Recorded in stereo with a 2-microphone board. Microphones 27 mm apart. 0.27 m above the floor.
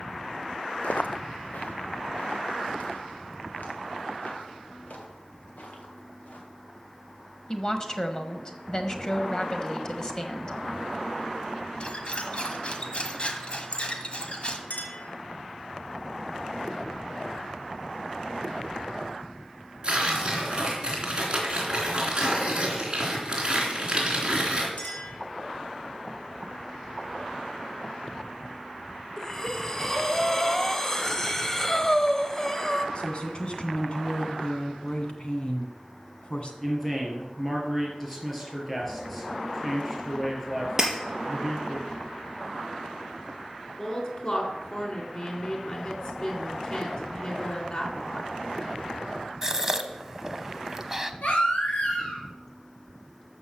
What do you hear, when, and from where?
0.8 s footsteps: 65° left (ahead or behind), 0.5 m; by 6.4 s 90° left, 5.5 m
7.5 s a woman speaking: 30° left (ahead or behind), 1.4 m
11.8 s a squeak: 45° left (ahead or behind), 1.3 m
14.7 s a clink: 75° left (ahead or behind), 2.5 m
19.8 s tearing paper: 30° right (ahead or behind), 3.5 m
24.8 s a clink: 55° left (ahead or behind), 6.5 m
29.2 s breathing: 20° left (ahead or behind), 0.9 m
33.0 s a woman speaking: 45° left (ahead or behind), 1.9 m
36.6 s a man speaking: 5° left (ahead or behind), 4.5 m
40.8 s breaking glass: 20° right (ahead or behind), 3.5 m
43.8 s a woman speaking: 40° left (ahead or behind), 3.5 m
49.4 s a gasp: 15° right (ahead or behind), 0.9 m
51.2 s a baby crying: 70° left (ahead or behind), 4 m